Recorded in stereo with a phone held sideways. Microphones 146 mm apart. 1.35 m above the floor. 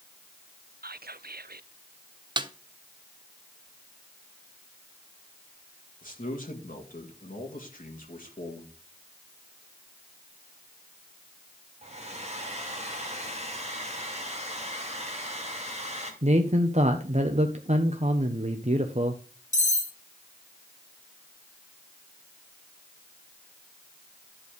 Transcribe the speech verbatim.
I can hear it. The snows had melted and all the streams were swollen. Nathan thought that it looked uncommonly beautiful.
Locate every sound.
0.8 s whispering: 90° right, 0.6 m
2.4 s a snare drum: 30° right (ahead or behind), 0.7 m
6.0 s a man speaking: 65° left (ahead or behind), 2 m
11.8 s a hair dryer: 45° right (ahead or behind), 2 m
16.2 s a man speaking: 45° right (ahead or behind), 0.9 m
19.5 s cutlery clinking: 50° left (ahead or behind), 1.1 m